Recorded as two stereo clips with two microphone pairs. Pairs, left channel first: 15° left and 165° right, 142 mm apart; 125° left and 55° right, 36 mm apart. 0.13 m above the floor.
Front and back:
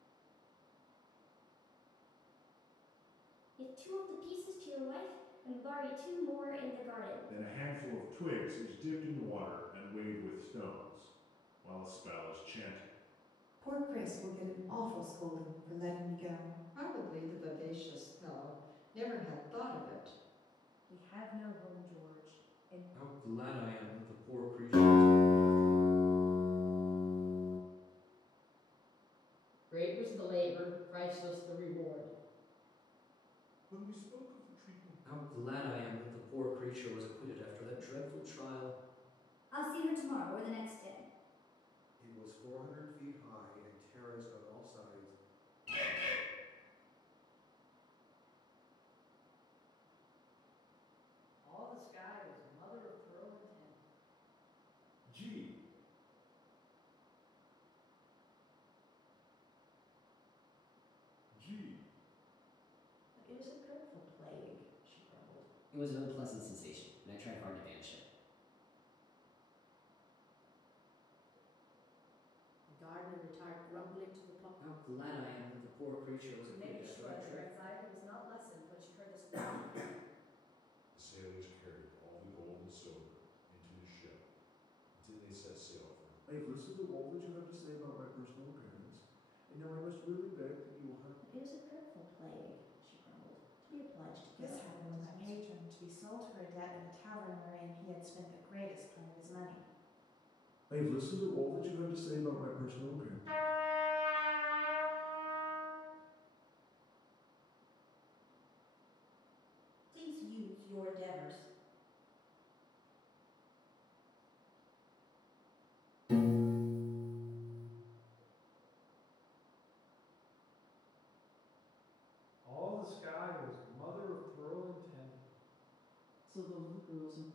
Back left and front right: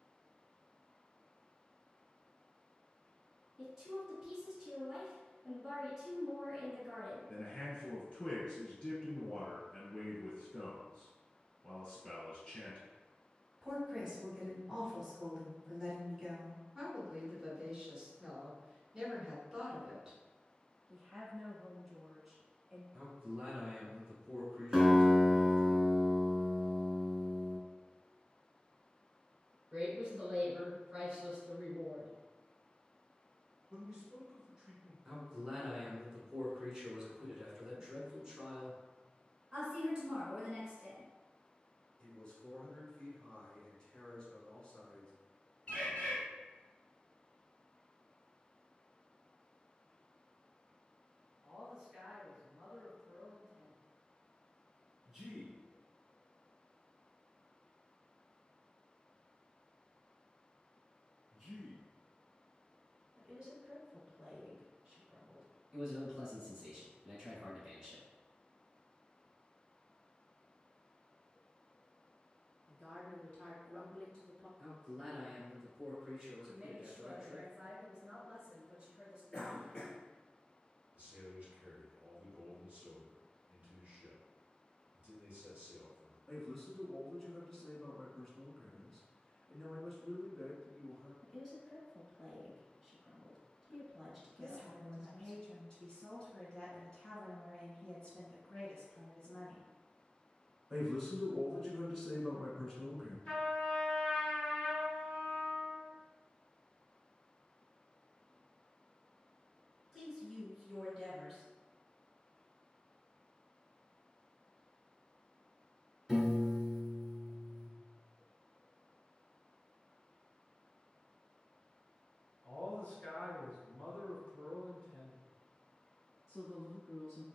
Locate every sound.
3.6 s a woman speaking: 125° right, 1.5 m
7.3 s a man speaking: straight behind, 1.7 m
13.6 s a woman speaking: 145° right, 1.7 m
16.8 s a woman speaking: 95° right, 1.1 m
20.9 s a woman speaking: 25° left, 1.1 m
22.9 s a man speaking: 75° right, 1.3 m
24.7 s a guitar: 25° left, 0.9 m
29.7 s a woman speaking: 40° right, 1.3 m
33.7 s a man speaking: 115° right, 1.4 m
35.0 s a man speaking: 85° right, 1.1 m
39.5 s a woman speaking: 35° right, 1.3 m
42.0 s a man speaking: 125° left, 1.1 m
45.7 s a bird: 175° left, 1.6 m
51.4 s a man speaking: 20° left, 1.8 m
55.0 s a man speaking: 130° right, 1.5 m
61.3 s a man speaking: 30° left, 1.4 m
63.2 s a woman speaking: 50° right, 1.4 m
65.7 s a man speaking: 10° right, 1.6 m
72.7 s a woman speaking: 100° left, 1.7 m
74.6 s a man speaking: 15° left, 1.9 m
76.5 s a woman speaking: 95° right, 1.2 m
79.3 s a cough: 170° right, 1.5 m
80.9 s a man speaking: 15° right, 1.6 m
86.3 s a man speaking: 175° left, 1.0 m
91.2 s a woman speaking: 30° left, 1.4 m
94.4 s a woman speaking: 90° left, 1.6 m
100.7 s a man speaking: 35° left, 1.6 m
103.2 s a trumpet: 175° left, 1.9 m
109.9 s a woman speaking: 160° right, 2.0 m
116.1 s a piano: 135° right, 1.7 m
122.4 s a man speaking: 155° left, 1.7 m
126.3 s a woman speaking: 15° left, 1.5 m